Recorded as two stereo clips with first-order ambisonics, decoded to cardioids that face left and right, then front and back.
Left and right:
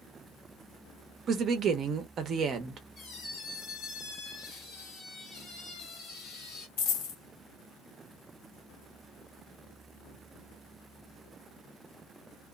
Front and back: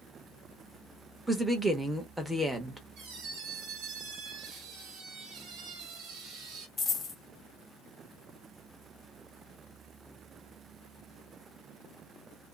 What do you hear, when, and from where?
1.3 s a woman speaking: 100° right, 0.6 m
3.0 s a squeak: 145° left, 1.3 m
6.8 s a dropped coin: 80° left, 1.5 m